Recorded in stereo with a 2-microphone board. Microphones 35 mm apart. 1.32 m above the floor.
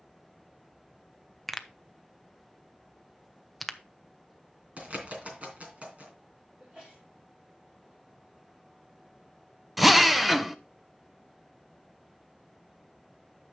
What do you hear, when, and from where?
1.5 s a pop: 5° left (ahead or behind), 0.5 m
4.8 s a bird: 45° right (ahead or behind), 3 m
6.6 s a sneeze: 35° right (ahead or behind), 4 m
9.8 s a drill: 5° right (ahead or behind), 0.6 m